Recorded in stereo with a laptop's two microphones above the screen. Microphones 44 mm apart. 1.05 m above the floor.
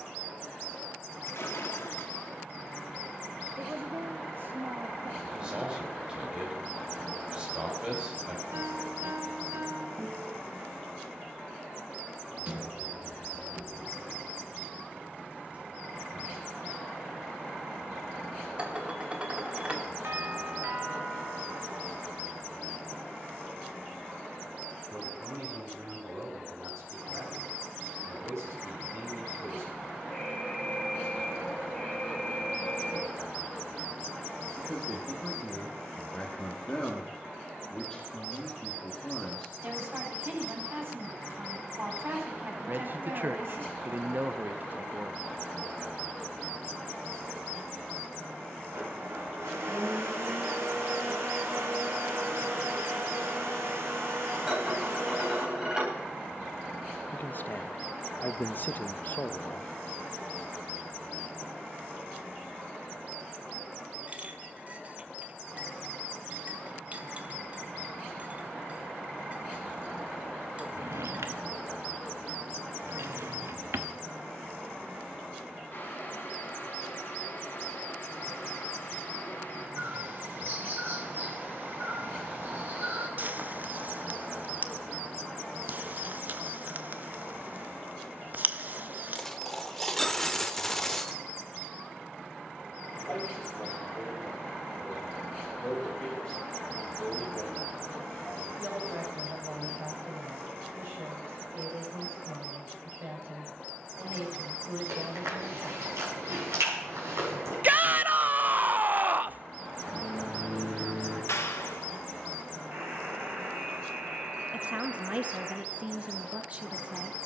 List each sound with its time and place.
1.3 s a splash: 70° left (ahead or behind), 2 m
3.6 s a woman speaking: 50° right (ahead or behind), 0.8 m
5.2 s a man speaking: 25° right (ahead or behind), 4 m
8.5 s a piano: 85° right, 4 m
10.0 s a guitar: 25° right (ahead or behind), 4.5 m
12.3 s a sliding door: 35° right (ahead or behind), 2 m
18.6 s dishes clattering: 25° right (ahead or behind), 1.9 m
20.0 s a doorbell: 65° right (ahead or behind), 3.5 m
24.9 s a man speaking: 80° right, 8.5 m
30.1 s an alarm: 10° left (ahead or behind), 3 m
34.6 s a man speaking: 15° left (ahead or behind), 1.8 m
39.6 s a woman speaking: 50° right (ahead or behind), 7 m
42.7 s a man speaking: 45° right (ahead or behind), 1.0 m
48.7 s a blender: 75° right (ahead or behind), 6 m
54.5 s dishes clattering: 20° right (ahead or behind), 9.5 m
57.1 s a man speaking: 40° left (ahead or behind), 0.6 m
64.1 s a clink: 30° right (ahead or behind), 2 m
70.7 s a drawer: 75° right (ahead or behind), 1.0 m
75.7 s boiling: 45° left (ahead or behind), 4 m
79.8 s a bird: 45° right (ahead or behind), 4.5 m
83.2 s frying: 45° right (ahead or behind), 0.8 m
89.2 s a dropped coin: 5° left (ahead or behind), 0.9 m
92.9 s a man speaking: 15° left (ahead or behind), 5 m
98.6 s a woman speaking: 50° right (ahead or behind), 6 m
104.9 s chewing: 85° right, 6.5 m
107.6 s a shout: 40° right (ahead or behind), 0.5 m
109.9 s a microwave: 40° right (ahead or behind), 6 m
111.3 s a clap: 80° left, 1.6 m
112.7 s a buzzer: 45° right (ahead or behind), 4 m
114.5 s a woman speaking: 30° right (ahead or behind), 0.8 m